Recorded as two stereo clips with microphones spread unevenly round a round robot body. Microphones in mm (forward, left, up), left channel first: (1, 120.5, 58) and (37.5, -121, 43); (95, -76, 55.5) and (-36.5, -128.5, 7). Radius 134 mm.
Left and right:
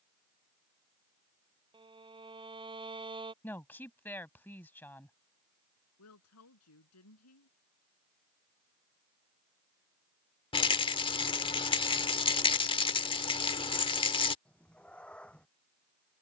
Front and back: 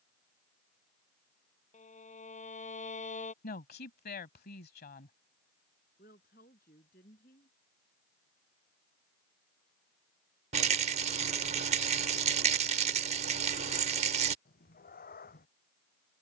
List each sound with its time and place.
1.7 s a violin: 10° right
3.4 s a woman speaking: 15° left
6.0 s a woman speaking: 75° left
10.5 s a rattle: 170° left
14.4 s a cat meowing: 15° left